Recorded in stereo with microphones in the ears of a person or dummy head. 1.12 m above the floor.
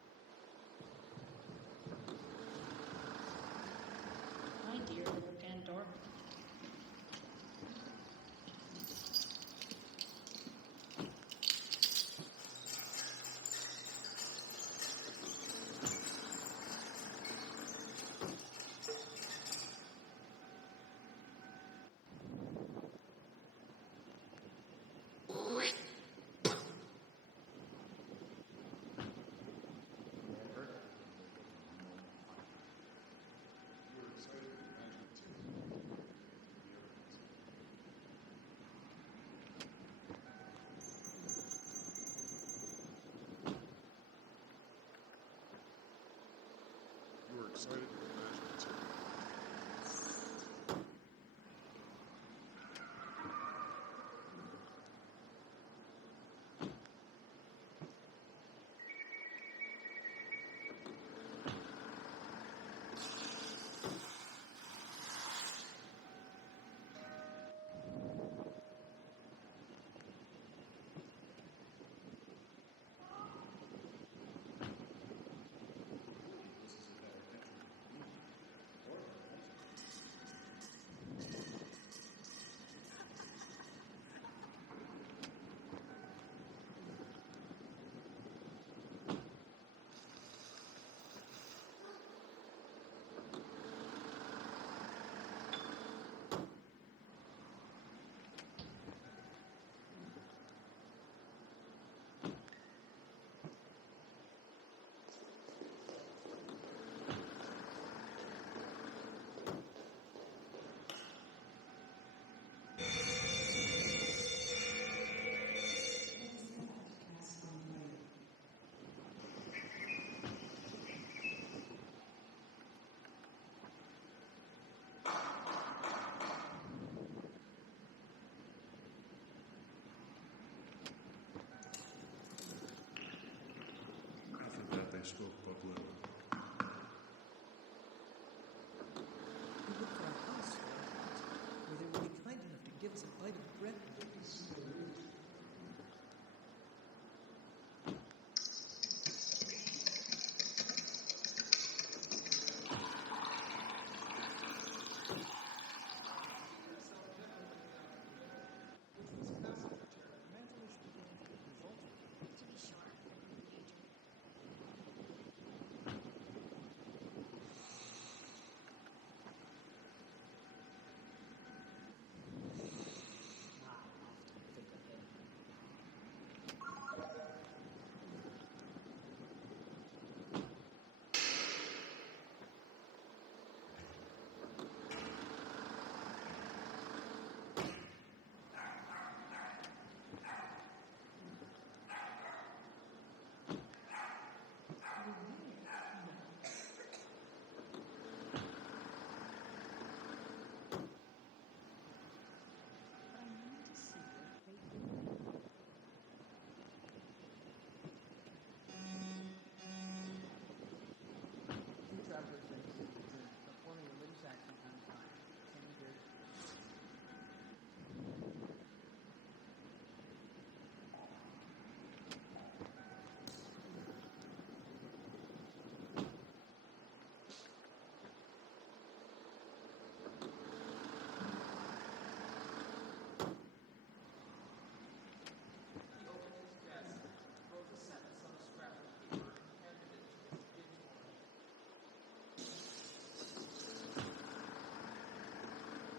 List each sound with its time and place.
0.8 s running footsteps: 15° right (ahead or behind), 2 m; by 5.6 s centre (ahead or behind), 9 m
4.6 s a woman speaking: 25° right (ahead or behind), 1.8 m
5.9 s keys jangling: 45° right (ahead or behind), 1.1 m
12.1 s cutlery clinking: 45° left (ahead or behind), 2.0 m
18.9 s a cowbell: 10° right (ahead or behind), 0.9 m
25.3 s throat clearing: 5° left (ahead or behind), 0.6 m
30.2 s a man speaking: 15° right (ahead or behind), 1.2 m
33.9 s a man speaking: 50° left (ahead or behind), 2.0 m
40.8 s a bell: 70° right (ahead or behind), 1.5 m
47.3 s a man speaking: 40° right (ahead or behind), 0.5 m
49.8 s whispering: 75° left (ahead or behind), 3.5 m
52.6 s laughter: 65° right (ahead or behind), 1.7 m
58.8 s an alarm: 30° right (ahead or behind), 0.8 m
63.0 s tearing paper: 25° right (ahead or behind), 8 m
67.0 s a guitar: 20° right (ahead or behind), 5 m
73.0 s a cat meowing: 50° right (ahead or behind), 1.4 m
76.2 s a man speaking: 50° left (ahead or behind), 1.8 m
79.6 s a pop: 25° right (ahead or behind), 6.5 m
82.9 s laughter: 75° left (ahead or behind), 0.9 m
84.7 s knocking: 10° right (ahead or behind), 5 m
89.9 s crumpling: 55° right (ahead or behind), 2 m
91.8 s a gasp: 40° left (ahead or behind), 5 m
95.5 s a piano: 80° right, 0.6 m
98.6 s a shout: 35° right (ahead or behind), 2.0 m
102.5 s tapping: 35° right (ahead or behind), 1.3 m
105.1 s running footsteps: 55° right (ahead or behind), 3 m; by 110.8 s 30° right (ahead or behind), 9 m
110.9 s a pop: 40° left (ahead or behind), 2.5 m
112.8 s a fire alarm: 35° left (ahead or behind), 2.5 m
116.1 s a woman speaking: 45° left (ahead or behind), 5 m
119.2 s a bird: 45° left (ahead or behind), 0.8 m
125.0 s hammering: 35° left (ahead or behind), 3.5 m
131.6 s a dropped coin: 60° left (ahead or behind), 1.0 m
133.0 s a gasp: 85° left, 2.5 m
134.4 s a man speaking: 65° left (ahead or behind), 1.2 m
135.8 s knocking: centre (ahead or behind), 1.2 m
139.7 s a man speaking: 50° right (ahead or behind), 1.4 m
143.8 s a man speaking: 25° right (ahead or behind), 4.5 m
148.4 s typing on a keyboard: 50° left (ahead or behind), 1.0 m
152.6 s dripping: 35° left (ahead or behind), 3 m
156.5 s a woman speaking: 70° right (ahead or behind), 4.5 m
160.2 s a man speaking: 10° right (ahead or behind), 0.6 m
162.4 s a woman speaking: 80° right, 1.4 m
167.4 s snoring: 40° right (ahead or behind), 6 m
173.6 s a man speaking: 20° right (ahead or behind), 1.3 m
176.6 s a ringtone: 10° right (ahead or behind), 1.7 m
181.1 s an explosion: 55° right (ahead or behind), 1.6 m
183.7 s a cupboard door: 45° left (ahead or behind), 3.5 m
188.5 s a dog barking: 50° left (ahead or behind), 5 m
195.0 s a woman speaking: 40° right (ahead or behind), 2.0 m
196.4 s a cough: 75° right (ahead or behind), 1.7 m
203.1 s a woman speaking: 10° right (ahead or behind), 0.6 m
208.7 s an alarm: 40° right (ahead or behind), 6 m
211.8 s a man speaking: 25° right (ahead or behind), 0.8 m
216.1 s a whoosh: 25° left (ahead or behind), 7.5 m
220.9 s a pop: 65° left (ahead or behind), 2 m
223.3 s a crack: 20° left (ahead or behind), 1.3 m
227.3 s a snare drum: 5° right (ahead or behind), 1.1 m
231.2 s a guitar: 50° right (ahead or behind), 7.5 m
236.0 s a woman speaking: centre (ahead or behind), 3 m
242.4 s breaking glass: 45° right (ahead or behind), 8.5 m